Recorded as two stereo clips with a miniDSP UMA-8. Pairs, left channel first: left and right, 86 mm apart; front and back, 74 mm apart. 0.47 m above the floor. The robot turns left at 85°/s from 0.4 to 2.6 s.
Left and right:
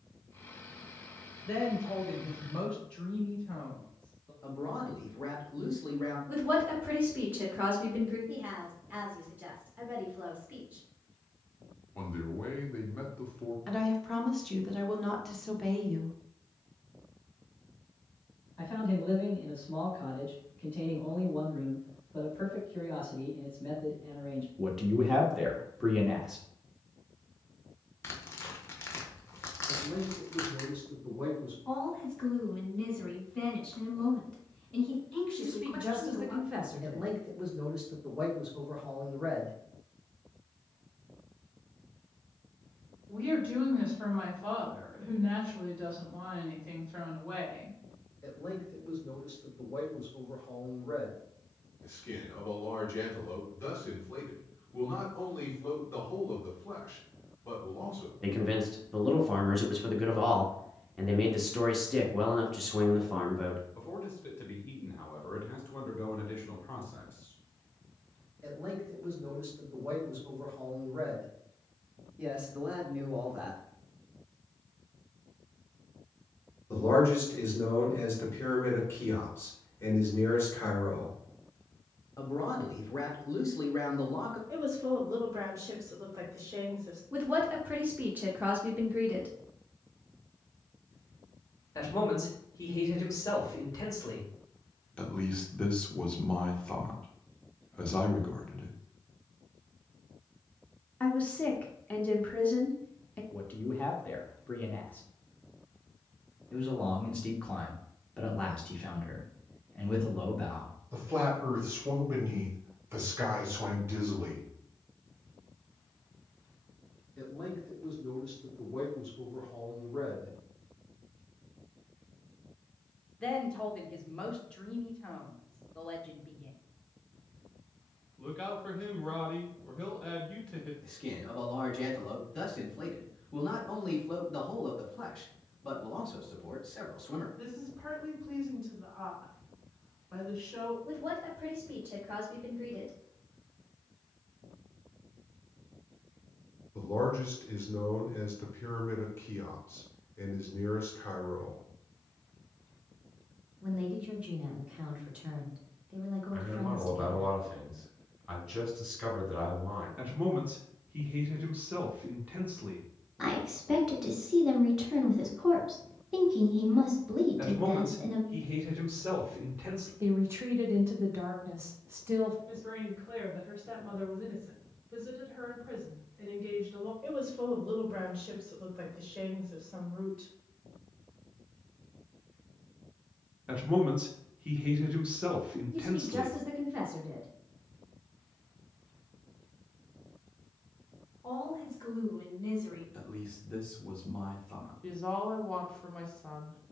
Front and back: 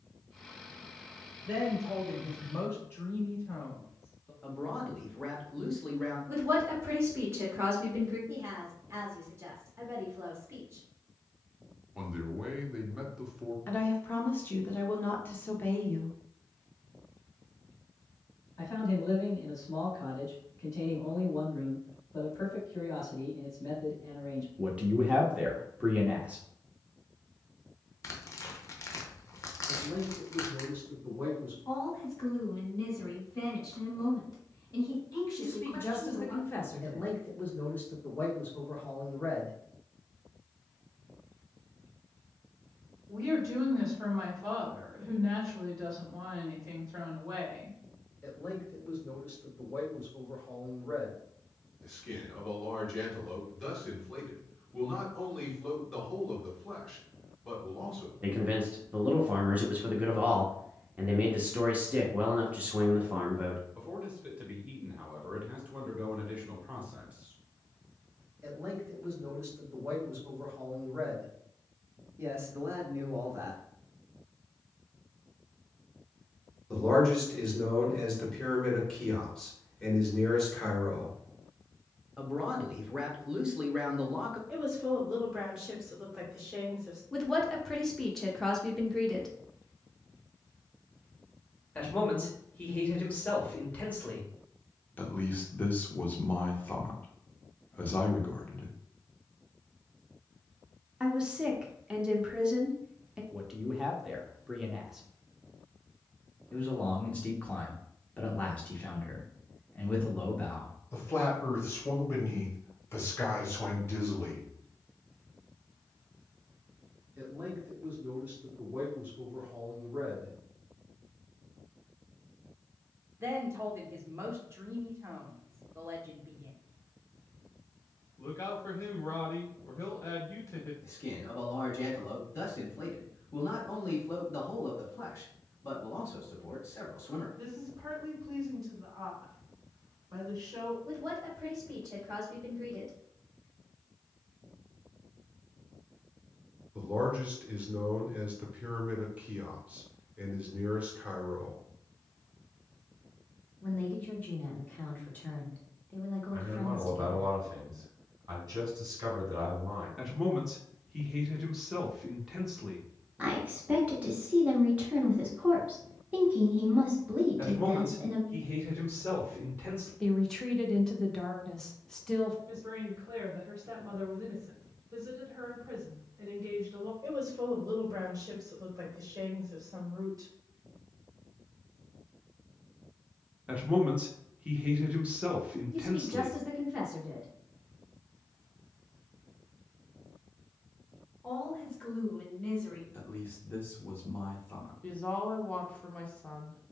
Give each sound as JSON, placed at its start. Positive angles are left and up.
{"t": 1.5, "sound": "a woman speaking", "azimuth_deg": 120, "distance_m": 1.5}
{"t": 4.4, "sound": "a man speaking", "azimuth_deg": 80, "distance_m": 1.0}
{"t": 6.3, "sound": "a woman speaking", "azimuth_deg": -145, "distance_m": 1.4}
{"t": 8.3, "sound": "a woman speaking", "azimuth_deg": -150, "distance_m": 1.2}
{"t": 11.9, "sound": "a man speaking", "azimuth_deg": 110, "distance_m": 0.7}
{"t": 13.7, "sound": "a woman speaking", "azimuth_deg": 5, "distance_m": 0.7}
{"t": 18.6, "sound": "a man speaking", "azimuth_deg": 25, "distance_m": 1.6}
{"t": 24.6, "sound": "a man speaking", "azimuth_deg": -165, "distance_m": 0.7}
{"t": 28.0, "sound": "tearing paper", "azimuth_deg": 35, "distance_m": 0.6}
{"t": 29.7, "sound": "a man speaking", "azimuth_deg": -145, "distance_m": 1.1}
{"t": 31.6, "sound": "a woman speaking", "azimuth_deg": 15, "distance_m": 1.7}
{"t": 35.4, "sound": "a woman speaking", "azimuth_deg": -25, "distance_m": 0.9}
{"t": 36.8, "sound": "a man speaking", "azimuth_deg": -20, "distance_m": 0.7}
{"t": 43.1, "sound": "a woman speaking", "azimuth_deg": -160, "distance_m": 1.7}
{"t": 48.2, "sound": "a man speaking", "azimuth_deg": 45, "distance_m": 1.6}
{"t": 51.8, "sound": "a man speaking", "azimuth_deg": 75, "distance_m": 1.4}
{"t": 58.2, "sound": "a man speaking", "azimuth_deg": 180, "distance_m": 0.7}
{"t": 63.8, "sound": "a man speaking", "azimuth_deg": 125, "distance_m": 1.0}
{"t": 68.4, "sound": "a man speaking", "azimuth_deg": -140, "distance_m": 1.3}
{"t": 72.2, "sound": "a man speaking", "azimuth_deg": -155, "distance_m": 0.9}
{"t": 76.7, "sound": "a man speaking", "azimuth_deg": 70, "distance_m": 1.3}
{"t": 82.2, "sound": "a man speaking", "azimuth_deg": 100, "distance_m": 0.9}
{"t": 84.5, "sound": "a woman speaking", "azimuth_deg": -105, "distance_m": 1.3}
{"t": 87.1, "sound": "a woman speaking", "azimuth_deg": -80, "distance_m": 0.7}
{"t": 91.8, "sound": "a man speaking", "azimuth_deg": 60, "distance_m": 1.3}
{"t": 95.0, "sound": "a man speaking", "azimuth_deg": 30, "distance_m": 0.7}
{"t": 101.0, "sound": "a woman speaking", "azimuth_deg": 125, "distance_m": 0.7}
{"t": 103.3, "sound": "a man speaking", "azimuth_deg": 100, "distance_m": 0.7}
{"t": 106.5, "sound": "a man speaking", "azimuth_deg": 35, "distance_m": 0.7}
{"t": 110.9, "sound": "a man speaking", "azimuth_deg": -40, "distance_m": 1.3}
{"t": 117.2, "sound": "a man speaking", "azimuth_deg": 155, "distance_m": 0.8}
{"t": 123.2, "sound": "a woman speaking", "azimuth_deg": 160, "distance_m": 0.8}
{"t": 128.2, "sound": "a man speaking", "azimuth_deg": 15, "distance_m": 1.1}
{"t": 130.8, "sound": "a man speaking", "azimuth_deg": 15, "distance_m": 1.3}
{"t": 137.4, "sound": "a woman speaking", "azimuth_deg": -175, "distance_m": 2.0}
{"t": 140.8, "sound": "a woman speaking", "azimuth_deg": -150, "distance_m": 1.8}
{"t": 146.8, "sound": "a man speaking", "azimuth_deg": 125, "distance_m": 0.9}
{"t": 153.6, "sound": "a woman speaking", "azimuth_deg": -35, "distance_m": 1.0}
{"t": 156.3, "sound": "a man speaking", "azimuth_deg": -170, "distance_m": 1.9}
{"t": 160.0, "sound": "a man speaking", "azimuth_deg": -105, "distance_m": 0.7}
{"t": 163.2, "sound": "a woman speaking", "azimuth_deg": -165, "distance_m": 0.9}
{"t": 167.4, "sound": "a man speaking", "azimuth_deg": -30, "distance_m": 1.4}
{"t": 170.0, "sound": "a woman speaking", "azimuth_deg": -80, "distance_m": 0.7}
{"t": 172.5, "sound": "a woman speaking", "azimuth_deg": -150, "distance_m": 1.8}
{"t": 177.0, "sound": "a woman speaking", "azimuth_deg": -160, "distance_m": 1.8}
{"t": 183.5, "sound": "a man speaking", "azimuth_deg": -140, "distance_m": 0.7}
{"t": 185.7, "sound": "a woman speaking", "azimuth_deg": -110, "distance_m": 0.7}
{"t": 191.2, "sound": "a woman speaking", "azimuth_deg": 70, "distance_m": 1.3}
{"t": 192.9, "sound": "a man speaking", "azimuth_deg": 30, "distance_m": 0.7}
{"t": 194.8, "sound": "a woman speaking", "azimuth_deg": 30, "distance_m": 0.7}